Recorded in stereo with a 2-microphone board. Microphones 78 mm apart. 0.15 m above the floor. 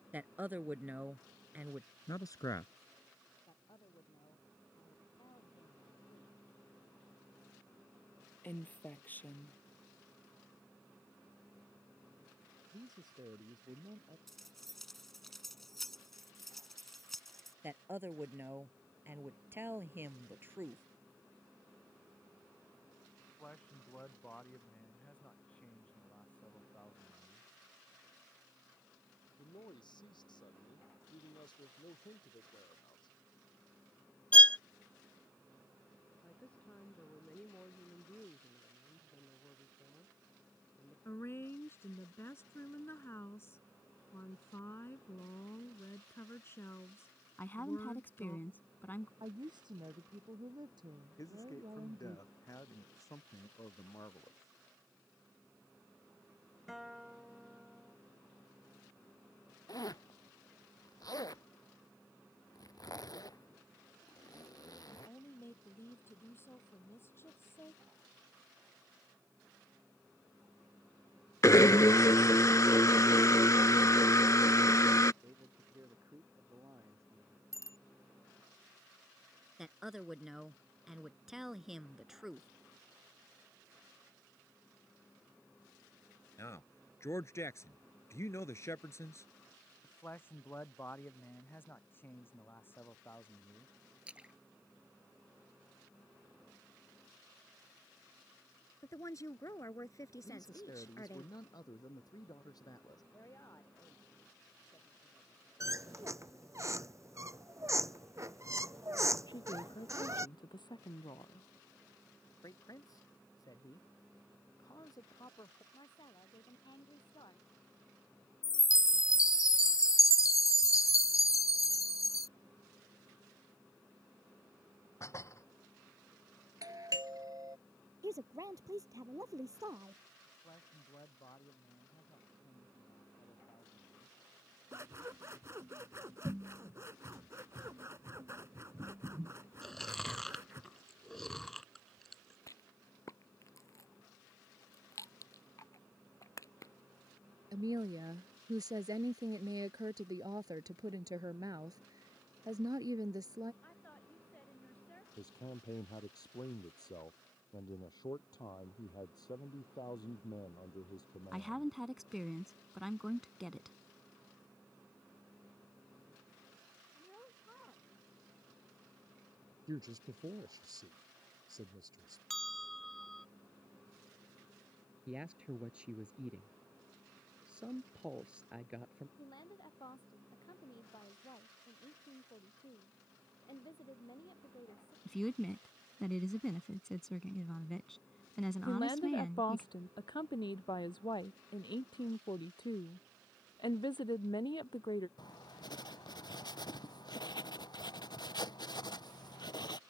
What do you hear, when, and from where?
0.1 s a woman speaking: 20° right (ahead or behind)
2.1 s a man speaking: 55° left (ahead or behind)
3.5 s a woman speaking: 80° left
8.4 s a woman speaking: 25° left (ahead or behind)
12.7 s a man speaking: 60° right (ahead or behind)
14.3 s keys jangling: 5° left (ahead or behind)
17.6 s a woman speaking: 30° right (ahead or behind)
23.2 s a man speaking: 15° left (ahead or behind)
29.4 s a man speaking: 80° left
34.3 s a violin: 15° left (ahead or behind)
36.2 s a woman speaking: 15° left (ahead or behind)
41.0 s a woman speaking: 35° left (ahead or behind)
47.4 s a woman speaking: 25° left (ahead or behind)
49.2 s a woman speaking: 75° right (ahead or behind)
51.2 s a man speaking: 50° left (ahead or behind)
56.7 s a guitar: 5° right (ahead or behind)
59.7 s a zipper: 55° left (ahead or behind)
64.9 s a woman speaking: 30° left (ahead or behind)
71.4 s a blender: 45° left (ahead or behind)
75.2 s a man speaking: 45° right (ahead or behind)
77.5 s a bicycle bell: 40° left (ahead or behind)
79.6 s a woman speaking: 5° right (ahead or behind)
86.4 s a man speaking: 40° left (ahead or behind)
89.8 s a man speaking: 30° left (ahead or behind)
94.1 s a splash: 15° right (ahead or behind)
98.8 s a woman speaking: 45° left (ahead or behind)
100.2 s a man speaking: 60° left (ahead or behind)
103.1 s a woman speaking: 40° left (ahead or behind)
105.6 s a squeak: 45° right (ahead or behind)
109.3 s a woman speaking: 75° left (ahead or behind)
112.4 s a man speaking: 55° left (ahead or behind)
115.7 s a woman speaking: 75° left (ahead or behind)
118.4 s a chime: 55° left (ahead or behind)
125.0 s dishes clattering: 40° left (ahead or behind)
126.6 s a doorbell: 55° right (ahead or behind)
128.0 s a woman speaking: 50° right (ahead or behind)
130.3 s a man speaking: 60° left (ahead or behind)
134.7 s scissors: 40° right (ahead or behind)
139.6 s chewing: 5° left (ahead or behind)
142.5 s a rattle: 45° left (ahead or behind)
147.5 s a woman speaking: 60° right (ahead or behind)
153.6 s a woman speaking: 25° left (ahead or behind)
155.2 s a man speaking: 60° left (ahead or behind)
161.3 s a woman speaking: 5° right (ahead or behind)
166.9 s a woman speaking: 5° left (ahead or behind)
169.7 s a man speaking: 60° right (ahead or behind)
172.3 s a bell: 5° left (ahead or behind)
175.1 s a man speaking: 15° right (ahead or behind)
179.2 s a woman speaking: 65° left (ahead or behind)
185.1 s a woman speaking: 5° left (ahead or behind)
188.7 s a woman speaking: 80° left
195.2 s writing: 65° left (ahead or behind)